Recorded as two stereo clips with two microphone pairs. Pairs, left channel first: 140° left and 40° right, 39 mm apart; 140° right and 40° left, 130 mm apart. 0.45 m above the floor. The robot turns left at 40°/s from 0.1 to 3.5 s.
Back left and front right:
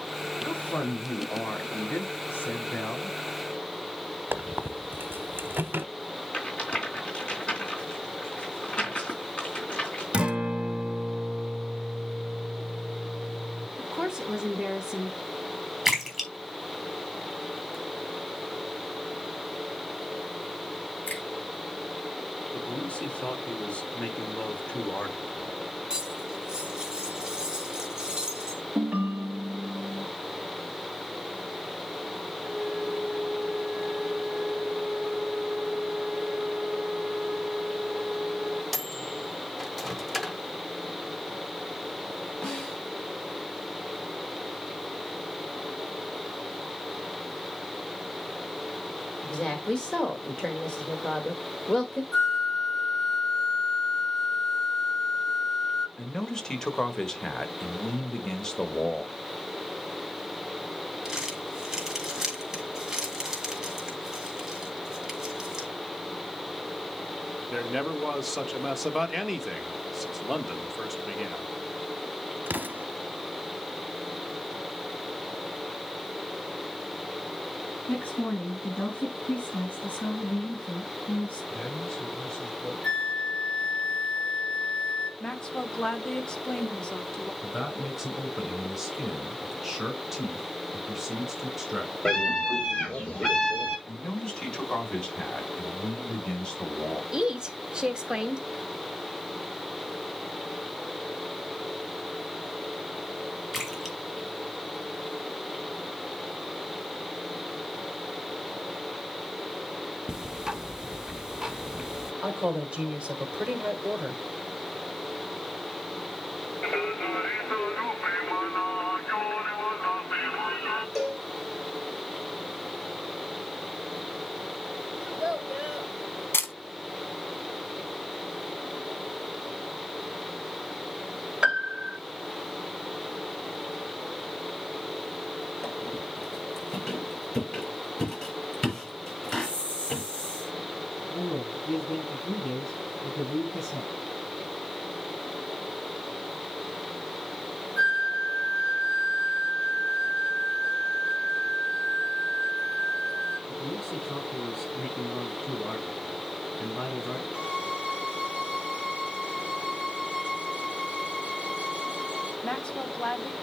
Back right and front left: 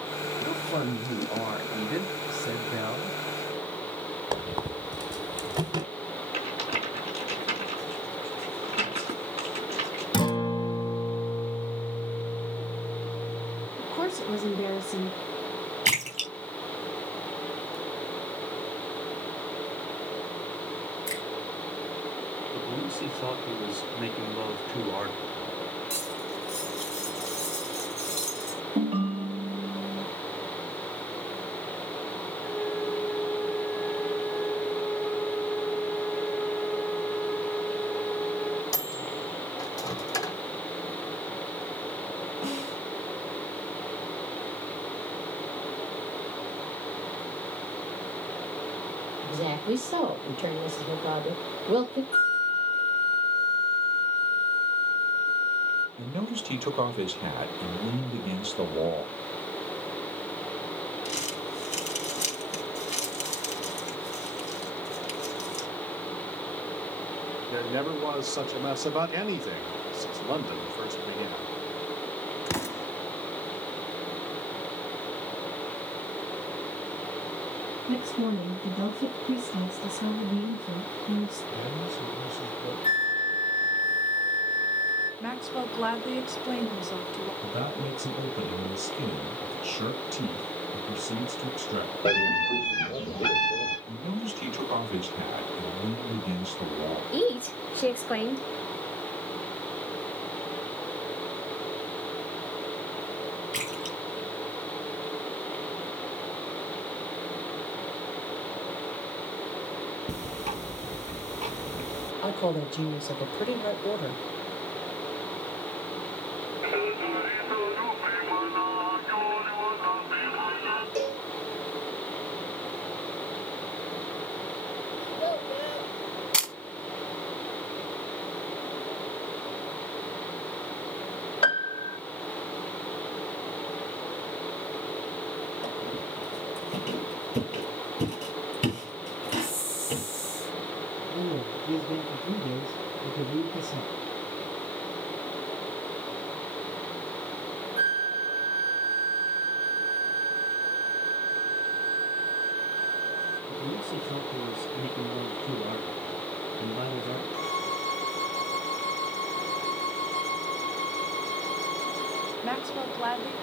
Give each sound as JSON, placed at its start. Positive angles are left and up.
{"t": 0.4, "sound": "a woman speaking", "azimuth_deg": -160, "distance_m": 5.5}
{"t": 4.3, "sound": "a squeak", "azimuth_deg": -15, "distance_m": 0.8}
{"t": 6.3, "sound": "a rattle", "azimuth_deg": 80, "distance_m": 3.5}
{"t": 10.1, "sound": "a guitar", "azimuth_deg": -95, "distance_m": 1.0}
{"t": 13.8, "sound": "a woman speaking", "azimuth_deg": -100, "distance_m": 0.9}
{"t": 15.8, "sound": "a splash", "azimuth_deg": 50, "distance_m": 3.0}
{"t": 21.1, "sound": "a finger snap", "azimuth_deg": 165, "distance_m": 1.9}
{"t": 22.5, "sound": "a man speaking", "azimuth_deg": 115, "distance_m": 1.4}
{"t": 25.9, "sound": "cutlery clinking", "azimuth_deg": -110, "distance_m": 1.4}
{"t": 28.8, "sound": "a ringtone", "azimuth_deg": 0, "distance_m": 0.6}
{"t": 32.4, "sound": "a flute", "azimuth_deg": -50, "distance_m": 0.7}
{"t": 38.7, "sound": "a microwave", "azimuth_deg": -135, "distance_m": 0.7}
{"t": 42.4, "sound": "a snare drum", "azimuth_deg": 70, "distance_m": 4.0}
{"t": 49.2, "sound": "a woman speaking", "azimuth_deg": 70, "distance_m": 1.5}
{"t": 52.1, "sound": "a flute", "azimuth_deg": -145, "distance_m": 1.9}
{"t": 56.0, "sound": "a man speaking", "azimuth_deg": 65, "distance_m": 1.2}
{"t": 61.0, "sound": "crumpling", "azimuth_deg": -115, "distance_m": 2.0}
{"t": 67.5, "sound": "a man speaking", "azimuth_deg": 45, "distance_m": 0.8}
{"t": 72.5, "sound": "an explosion", "azimuth_deg": -75, "distance_m": 0.8}
{"t": 77.9, "sound": "a woman speaking", "azimuth_deg": 90, "distance_m": 4.0}
{"t": 81.5, "sound": "a man speaking", "azimuth_deg": 65, "distance_m": 5.5}
{"t": 82.8, "sound": "a flute", "azimuth_deg": 85, "distance_m": 0.8}
{"t": 85.2, "sound": "a woman speaking", "azimuth_deg": 120, "distance_m": 1.3}
{"t": 87.4, "sound": "a man speaking", "azimuth_deg": 40, "distance_m": 2.5}
{"t": 92.0, "sound": "a scream", "azimuth_deg": -150, "distance_m": 1.6}
{"t": 93.9, "sound": "a man speaking", "azimuth_deg": 70, "distance_m": 3.0}
{"t": 97.1, "sound": "a woman speaking", "azimuth_deg": -80, "distance_m": 1.0}
{"t": 103.5, "sound": "a splash", "azimuth_deg": 50, "distance_m": 2.5}
{"t": 110.1, "sound": "ticking", "azimuth_deg": 35, "distance_m": 0.9}
{"t": 112.2, "sound": "a woman speaking", "azimuth_deg": -100, "distance_m": 1.8}
{"t": 116.6, "sound": "singing", "azimuth_deg": 95, "distance_m": 3.0}
{"t": 121.0, "sound": "a cowbell", "azimuth_deg": 55, "distance_m": 5.5}
{"t": 125.0, "sound": "a child speaking", "azimuth_deg": -110, "distance_m": 1.6}
{"t": 126.3, "sound": "a camera shutter", "azimuth_deg": 140, "distance_m": 1.0}
{"t": 131.4, "sound": "a piano", "azimuth_deg": -105, "distance_m": 2.5}
{"t": 135.6, "sound": "a squeak", "azimuth_deg": 65, "distance_m": 5.5}
{"t": 139.3, "sound": "a hiss", "azimuth_deg": 85, "distance_m": 5.0}
{"t": 141.1, "sound": "a man speaking", "azimuth_deg": 55, "distance_m": 4.0}
{"t": 147.8, "sound": "a flute", "azimuth_deg": 75, "distance_m": 5.0}
{"t": 153.5, "sound": "a man speaking", "azimuth_deg": 55, "distance_m": 4.5}
{"t": 157.3, "sound": "a violin", "azimuth_deg": -110, "distance_m": 1.9}
{"t": 162.4, "sound": "a woman speaking", "azimuth_deg": 120, "distance_m": 1.0}